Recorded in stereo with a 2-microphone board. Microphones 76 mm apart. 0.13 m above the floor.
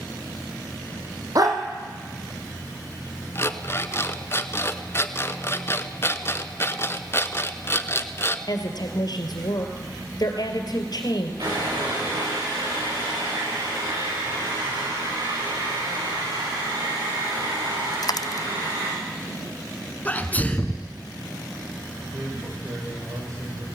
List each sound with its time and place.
1.4 s a dog barking: 50° right (ahead or behind), 1.7 m
3.4 s an alarm clock: 35° left (ahead or behind), 0.6 m
8.5 s a woman speaking: 60° left (ahead or behind), 2 m
11.4 s sawing: 65° right (ahead or behind), 8 m
17.9 s a dropped coin: 55° left (ahead or behind), 0.5 m
20.1 s a sneeze: 20° left (ahead or behind), 1.1 m
22.1 s a man speaking: 40° right (ahead or behind), 5 m